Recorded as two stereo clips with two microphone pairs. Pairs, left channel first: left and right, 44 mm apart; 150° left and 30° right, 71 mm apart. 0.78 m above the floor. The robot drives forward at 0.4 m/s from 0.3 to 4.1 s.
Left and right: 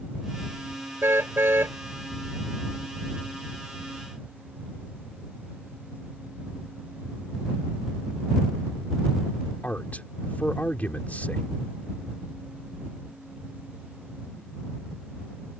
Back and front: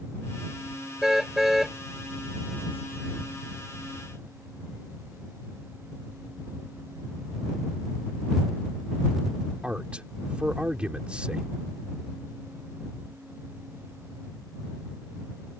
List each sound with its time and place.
1.0 s a car horn: 115° right; by 1.8 s 120° right
9.6 s a man speaking: 45° left